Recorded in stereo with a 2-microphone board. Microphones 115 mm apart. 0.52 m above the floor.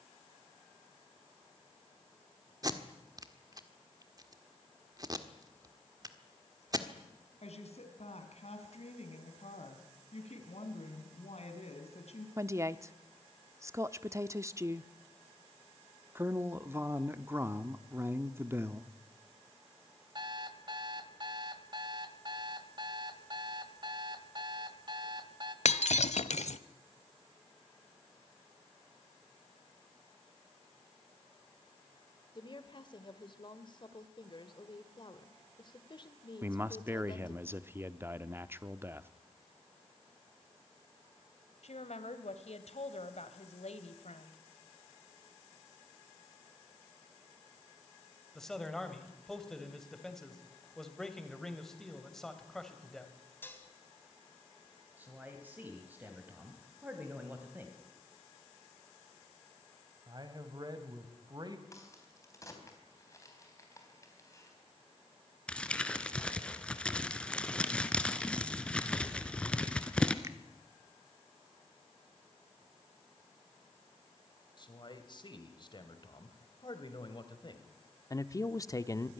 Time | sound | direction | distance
2.6 | tape being pulled | 35° right (ahead or behind) | 1.6 m
7.4 | a woman speaking | 65° left (ahead or behind) | 4 m
12.4 | a woman speaking | 25° right (ahead or behind) | 0.7 m
16.1 | a man speaking | 20° right (ahead or behind) | 0.8 m
20.1 | an alarm clock | 40° right (ahead or behind) | 1.2 m
25.6 | breaking glass | 75° left (ahead or behind) | 0.9 m
32.4 | a woman speaking | 40° left (ahead or behind) | 1.9 m
36.4 | a man speaking | 20° right (ahead or behind) | 0.7 m
41.6 | a woman speaking | 70° left (ahead or behind) | 2 m
48.4 | a man speaking | 5° left (ahead or behind) | 3 m
53.4 | dishes clattering | 20° left (ahead or behind) | 2.5 m
55.0 | a man speaking | 15° right (ahead or behind) | 2.5 m
60.1 | a man speaking | 35° right (ahead or behind) | 2.5 m
61.7 | a crack | 30° left (ahead or behind) | 4 m
65.5 | crumpling | 10° left (ahead or behind) | 1.3 m
70.2 | a finger snap | 25° right (ahead or behind) | 1.2 m
74.6 | a man speaking | 40° left (ahead or behind) | 2.5 m
78.1 | a man speaking | 30° left (ahead or behind) | 0.8 m